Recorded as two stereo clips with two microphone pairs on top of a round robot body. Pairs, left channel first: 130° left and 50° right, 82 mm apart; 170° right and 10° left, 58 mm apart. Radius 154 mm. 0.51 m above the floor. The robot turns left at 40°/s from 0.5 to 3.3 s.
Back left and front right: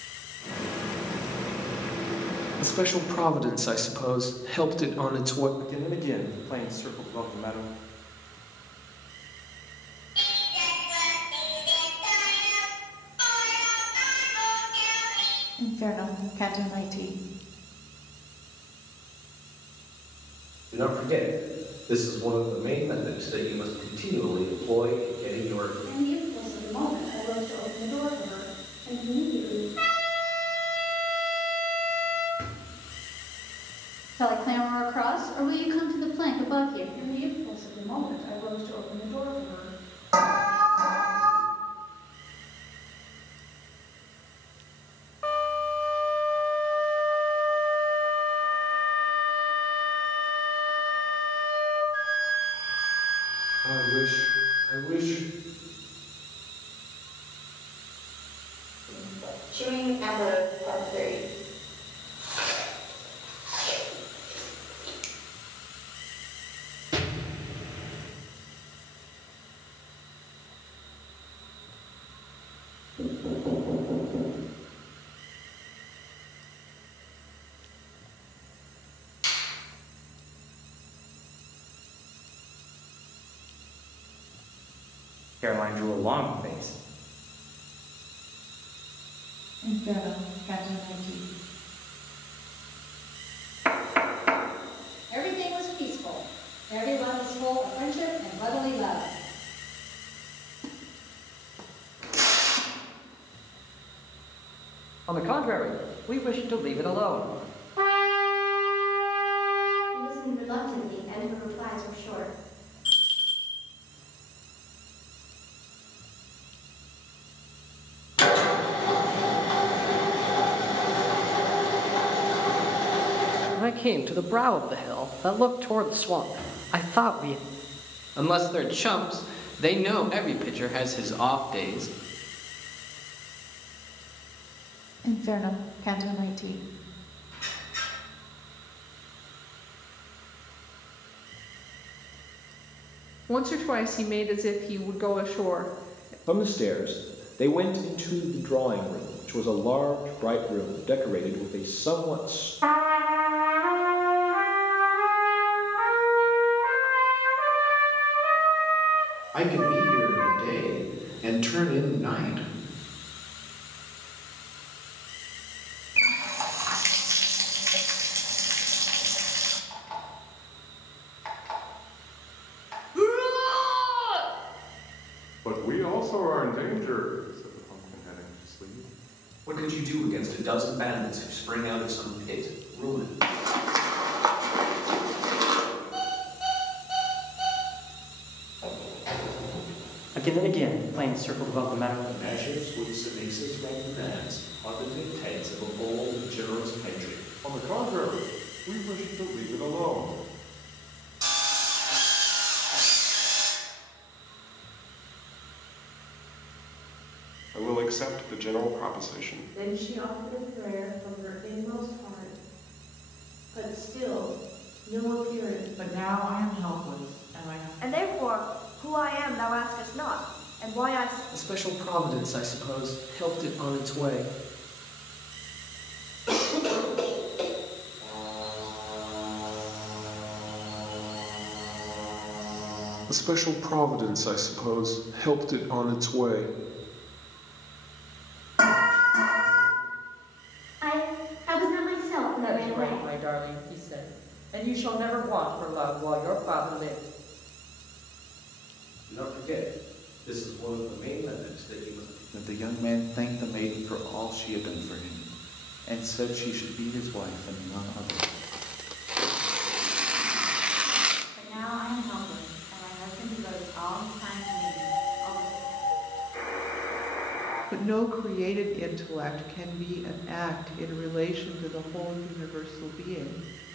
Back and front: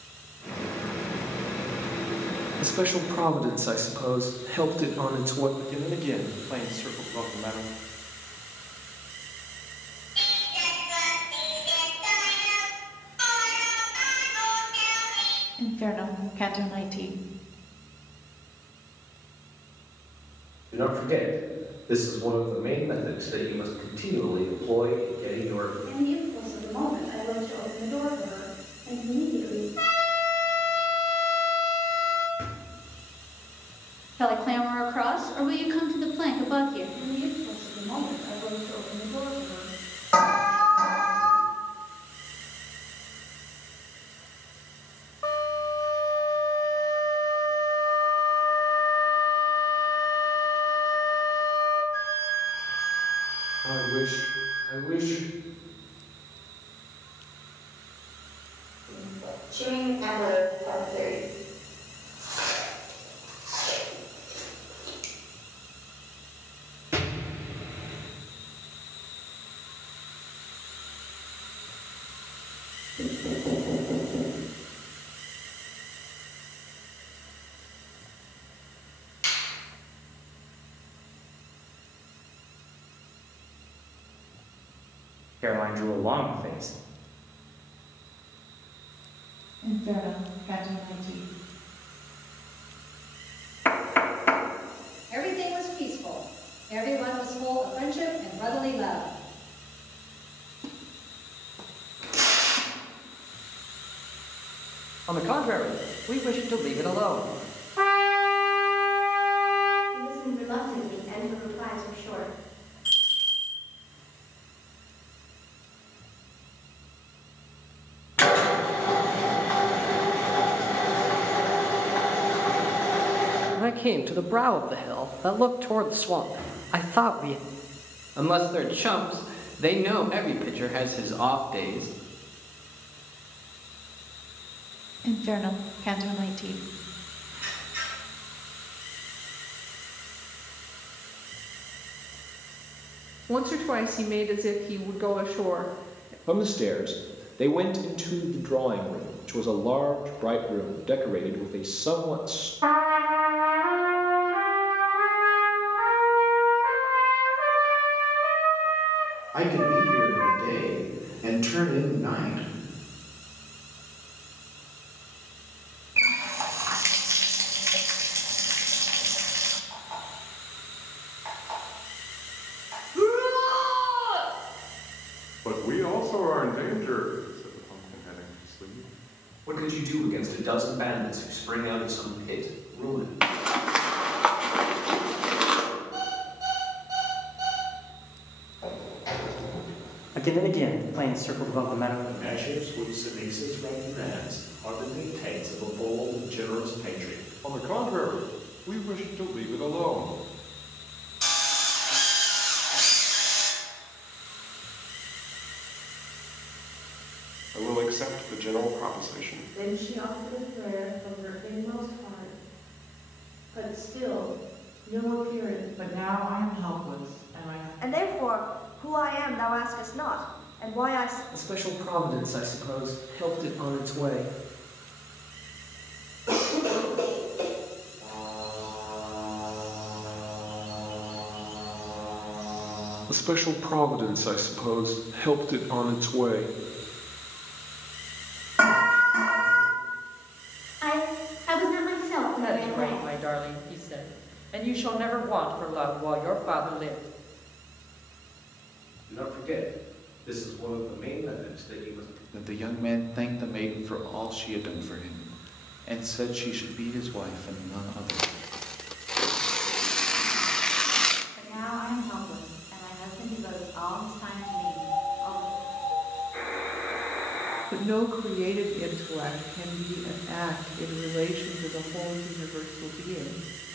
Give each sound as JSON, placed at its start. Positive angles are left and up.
{"t": 2.6, "sound": "a man speaking", "azimuth_deg": 80, "distance_m": 1.0}
{"t": 5.6, "sound": "a man speaking", "azimuth_deg": 100, "distance_m": 1.3}
{"t": 10.2, "sound": "singing", "azimuth_deg": 110, "distance_m": 2.5}
{"t": 15.6, "sound": "a woman speaking", "azimuth_deg": 145, "distance_m": 1.1}
{"t": 20.7, "sound": "a man speaking", "azimuth_deg": -20, "distance_m": 3.0}
{"t": 25.8, "sound": "a woman speaking", "azimuth_deg": 80, "distance_m": 4.0}
{"t": 29.8, "sound": "a trumpet", "azimuth_deg": -145, "distance_m": 2.0}
{"t": 32.4, "sound": "a thud", "azimuth_deg": 65, "distance_m": 1.6}
{"t": 34.2, "sound": "a woman speaking", "azimuth_deg": 100, "distance_m": 1.6}
{"t": 36.9, "sound": "a woman speaking", "azimuth_deg": 80, "distance_m": 4.0}
{"t": 40.1, "sound": "an alarm", "azimuth_deg": -100, "distance_m": 2.0}
{"t": 45.2, "sound": "a flute", "azimuth_deg": -155, "distance_m": 1.0}
{"t": 51.9, "sound": "a flute", "azimuth_deg": -130, "distance_m": 1.4}
{"t": 53.6, "sound": "a man speaking", "azimuth_deg": -140, "distance_m": 2.5}
{"t": 58.9, "sound": "chewing", "azimuth_deg": 25, "distance_m": 1.6}
{"t": 65.0, "sound": "a finger snap", "azimuth_deg": 35, "distance_m": 1.3}
{"t": 66.9, "sound": "an explosion", "azimuth_deg": -20, "distance_m": 2.0}
{"t": 73.0, "sound": "knocking", "azimuth_deg": -15, "distance_m": 3.5}
{"t": 79.2, "sound": "a finger snap", "azimuth_deg": 160, "distance_m": 3.0}
{"t": 85.4, "sound": "a man speaking", "azimuth_deg": 10, "distance_m": 1.3}
{"t": 89.6, "sound": "a woman speaking", "azimuth_deg": 15, "distance_m": 1.8}
{"t": 93.7, "sound": "knocking", "azimuth_deg": -120, "distance_m": 0.9}
{"t": 95.1, "sound": "a woman speaking", "azimuth_deg": 105, "distance_m": 4.0}
{"t": 100.6, "sound": "a splash", "azimuth_deg": 0, "distance_m": 1.0}
{"t": 105.1, "sound": "a man speaking", "azimuth_deg": 150, "distance_m": 1.3}
{"t": 107.8, "sound": "a trumpet", "azimuth_deg": -60, "distance_m": 2.5}
{"t": 109.9, "sound": "a woman speaking", "azimuth_deg": 135, "distance_m": 4.0}
{"t": 112.8, "sound": "a bell", "azimuth_deg": 115, "distance_m": 2.0}
{"t": 118.2, "sound": "a drill", "azimuth_deg": 135, "distance_m": 2.0}
{"t": 123.6, "sound": "a man speaking", "azimuth_deg": 10, "distance_m": 0.6}
{"t": 126.4, "sound": "a drawer", "azimuth_deg": 30, "distance_m": 3.0}
{"t": 128.2, "sound": "a man speaking", "azimuth_deg": 55, "distance_m": 1.0}
{"t": 135.0, "sound": "a woman speaking", "azimuth_deg": 115, "distance_m": 0.9}
{"t": 137.3, "sound": "a squeak", "azimuth_deg": 70, "distance_m": 3.5}
{"t": 143.3, "sound": "a woman speaking", "azimuth_deg": 70, "distance_m": 0.7}
{"t": 146.3, "sound": "a man speaking", "azimuth_deg": 90, "distance_m": 0.8}
{"t": 152.6, "sound": "a trumpet", "azimuth_deg": 10, "distance_m": 1.1}
{"t": 159.3, "sound": "a man speaking", "azimuth_deg": 30, "distance_m": 2.5}
{"t": 166.0, "sound": "a running tap", "azimuth_deg": 0, "distance_m": 0.7}
{"t": 169.7, "sound": "an alarm clock", "azimuth_deg": 50, "distance_m": 2.5}
{"t": 172.9, "sound": "a shout", "azimuth_deg": 30, "distance_m": 1.6}
{"t": 175.4, "sound": "a man speaking", "azimuth_deg": 165, "distance_m": 1.4}
{"t": 179.5, "sound": "a man speaking", "azimuth_deg": 0, "distance_m": 3.0}
{"t": 183.2, "sound": "a zipper", "azimuth_deg": -65, "distance_m": 1.1}
{"t": 185.9, "sound": "an alarm clock", "azimuth_deg": 30, "distance_m": 1.4}
{"t": 188.6, "sound": "a sliding door", "azimuth_deg": -175, "distance_m": 0.9}
{"t": 190.2, "sound": "a man speaking", "azimuth_deg": -160, "distance_m": 1.4}
{"t": 192.1, "sound": "a man speaking", "azimuth_deg": 85, "distance_m": 3.5}
{"t": 197.4, "sound": "a man speaking", "azimuth_deg": -90, "distance_m": 1.2}
{"t": 201.2, "sound": "a drill", "azimuth_deg": -90, "distance_m": 2.5}
{"t": 207.5, "sound": "a man speaking", "azimuth_deg": 65, "distance_m": 1.3}
{"t": 209.6, "sound": "a woman speaking", "azimuth_deg": 0, "distance_m": 2.5}
{"t": 215.8, "sound": "a woman speaking", "azimuth_deg": 25, "distance_m": 3.0}
{"t": 217.8, "sound": "a woman speaking", "azimuth_deg": -170, "distance_m": 1.3}
{"t": 221.3, "sound": "a man speaking", "azimuth_deg": 45, "distance_m": 1.2}
{"t": 226.3, "sound": "a cough", "azimuth_deg": 40, "distance_m": 3.0}
{"t": 228.0, "sound": "a bird", "azimuth_deg": 5, "distance_m": 3.0}
{"t": 233.1, "sound": "a man speaking", "azimuth_deg": -30, "distance_m": 0.9}
{"t": 238.6, "sound": "an alarm", "azimuth_deg": -50, "distance_m": 2.5}
{"t": 240.8, "sound": "a woman speaking", "azimuth_deg": -110, "distance_m": 3.0}
{"t": 242.4, "sound": "a woman speaking", "azimuth_deg": -65, "distance_m": 1.4}
{"t": 249.1, "sound": "a man speaking", "azimuth_deg": 105, "distance_m": 4.0}
{"t": 252.3, "sound": "a man speaking", "azimuth_deg": 95, "distance_m": 1.2}
{"t": 258.1, "sound": "tearing paper", "azimuth_deg": -125, "distance_m": 0.5}
{"t": 261.4, "sound": "a woman speaking", "azimuth_deg": -160, "distance_m": 1.9}
{"t": 264.4, "sound": "a piano", "azimuth_deg": 135, "distance_m": 1.5}
{"t": 266.3, "sound": "a buzzer", "azimuth_deg": 125, "distance_m": 4.0}
{"t": 267.7, "sound": "a woman speaking", "azimuth_deg": 60, "distance_m": 1.0}